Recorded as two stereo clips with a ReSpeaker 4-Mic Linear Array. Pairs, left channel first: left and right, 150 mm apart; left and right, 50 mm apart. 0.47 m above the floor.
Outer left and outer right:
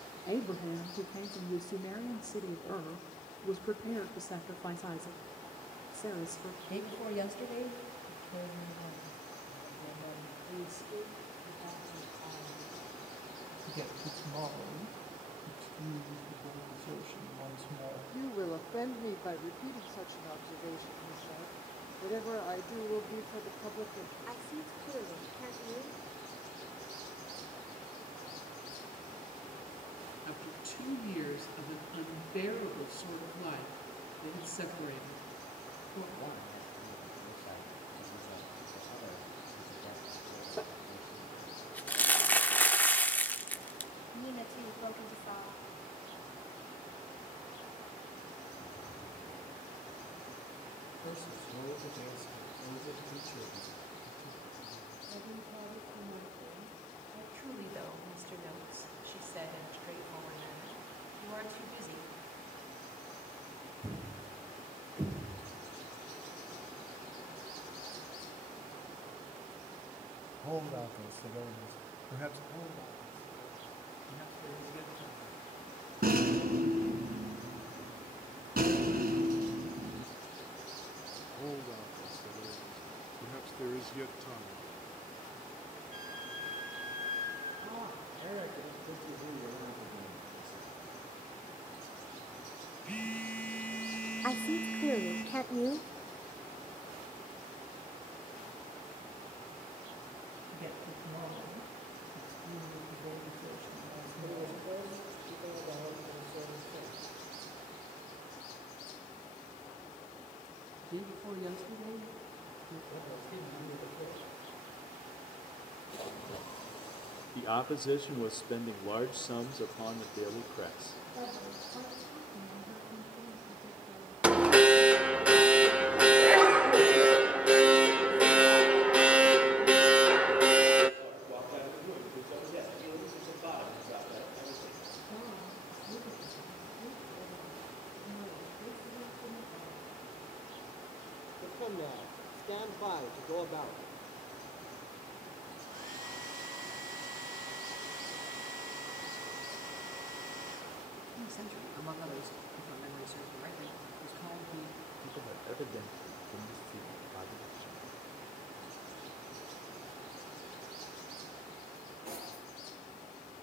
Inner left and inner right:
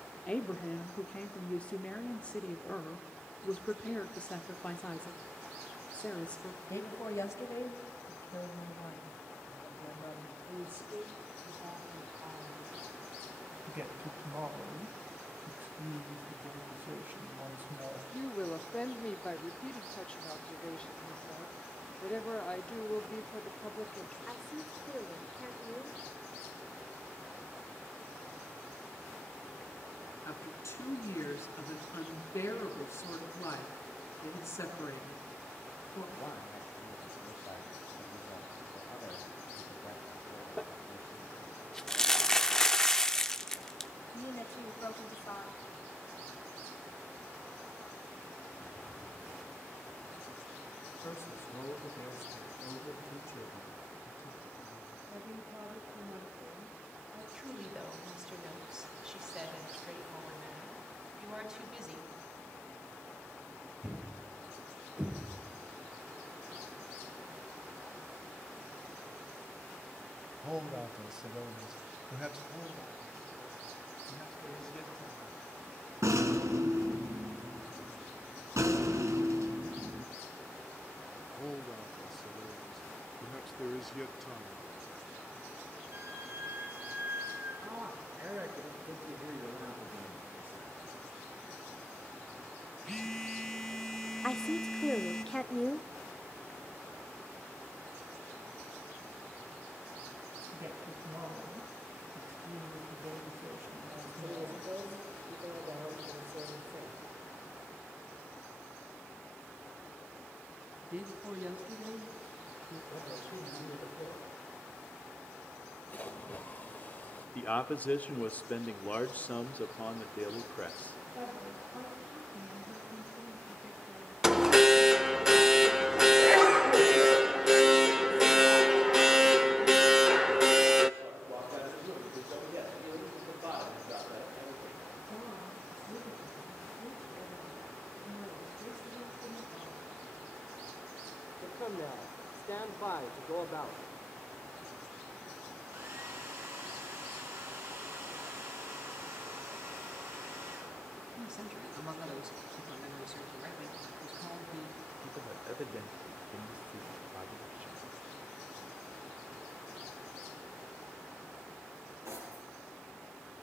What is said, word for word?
Abraham, who came from the Sumerian city of Ur, was prepared to sacrifice Isaac. Sarah's first. Day before yesterday, to get to tomorrow, excuse the pronunciation once more. You will offend me by repeating such an observation, Michelle. Whatever I do will be for the public interest. I see it clearly, can't you? After two years of an unbearable sort of life, they were separated. For a while. Joseph rolled the breast over the two children. Truly, though, Mister Noakes, she said in a straightforward manner, you are too busy. Hold Athos, said Otis. Perhaps hold Athos. Perhaps there is yet time. Hold Athos, said Otis. Perhaps there is yet time. Ah, Eric, it's good to hear your laugh again. I see it clearly, can't you? Get to tomorrow. It's really the baby fish. Day before yesterday, the opposition was spending large sums upon the daily press. Stand by to go about. In the century, among others, if my memory serves me rightly, was called the people have evidently been defeated by the witch.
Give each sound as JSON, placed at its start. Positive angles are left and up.
{"t": 0.3, "sound": "a woman speaking", "side_deg": 25, "distance_m": 1.2}
{"t": 6.6, "sound": "a woman speaking", "side_deg": 70, "distance_m": 3.0}
{"t": 10.5, "sound": "a woman speaking", "side_deg": -50, "distance_m": 4.0}
{"t": 13.7, "sound": "a woman speaking", "side_deg": -40, "distance_m": 2.5}
{"t": 18.1, "sound": "a woman speaking", "side_deg": 20, "distance_m": 0.8}
{"t": 24.3, "sound": "a woman speaking", "side_deg": 5, "distance_m": 1.9}
{"t": 30.2, "sound": "a woman speaking", "side_deg": 75, "distance_m": 4.5}
{"t": 36.1, "sound": "a man speaking", "side_deg": 70, "distance_m": 2.5}
{"t": 40.6, "sound": "crumpling", "side_deg": 10, "distance_m": 1.1}
{"t": 44.1, "sound": "a woman speaking", "side_deg": 55, "distance_m": 2.5}
{"t": 48.6, "sound": "an explosion", "side_deg": 65, "distance_m": 5.0}
{"t": 51.0, "sound": "a man speaking", "side_deg": 70, "distance_m": 4.0}
{"t": 55.1, "sound": "a woman speaking", "side_deg": -85, "distance_m": 9.5}
{"t": 57.3, "sound": "a woman speaking", "side_deg": -15, "distance_m": 3.5}
{"t": 63.8, "sound": "a thud", "side_deg": -20, "distance_m": 4.0}
{"t": 70.4, "sound": "a man speaking", "side_deg": -15, "distance_m": 2.0}
{"t": 72.5, "sound": "a man speaking", "side_deg": 15, "distance_m": 4.0}
{"t": 76.0, "sound": "a rattle", "side_deg": -80, "distance_m": 1.8}
{"t": 81.4, "sound": "a man speaking", "side_deg": 5, "distance_m": 0.7}
{"t": 85.9, "sound": "a flute", "side_deg": -65, "distance_m": 6.0}
{"t": 87.6, "sound": "a man speaking", "side_deg": -55, "distance_m": 6.5}
{"t": 92.8, "sound": "a phone buzzing", "side_deg": 10, "distance_m": 2.5}
{"t": 94.2, "sound": "a woman speaking", "side_deg": 10, "distance_m": 0.9}
{"t": 100.5, "sound": "a woman speaking", "side_deg": -75, "distance_m": 7.0}
{"t": 104.2, "sound": "a man speaking", "side_deg": -60, "distance_m": 9.0}
{"t": 110.8, "sound": "a woman speaking", "side_deg": -30, "distance_m": 3.5}
{"t": 112.9, "sound": "a man speaking", "side_deg": 80, "distance_m": 7.5}
{"t": 115.9, "sound": "a splash", "side_deg": 35, "distance_m": 2.0}
{"t": 117.3, "sound": "a man speaking", "side_deg": 30, "distance_m": 1.0}
{"t": 121.2, "sound": "a woman speaking", "side_deg": -25, "distance_m": 9.5}
{"t": 124.2, "sound": "an alarm", "side_deg": -10, "distance_m": 0.7}
{"t": 131.0, "sound": "a man speaking", "side_deg": -65, "distance_m": 9.5}
{"t": 135.1, "sound": "a woman speaking", "side_deg": 10, "distance_m": 9.0}
{"t": 141.4, "sound": "a man speaking", "side_deg": 45, "distance_m": 1.4}
{"t": 145.6, "sound": "a hair dryer", "side_deg": -65, "distance_m": 5.0}
{"t": 151.1, "sound": "a man speaking", "side_deg": -35, "distance_m": 4.0}
{"t": 155.0, "sound": "a man speaking", "side_deg": -30, "distance_m": 1.5}
{"t": 161.8, "sound": "cutlery clinking", "side_deg": -80, "distance_m": 7.0}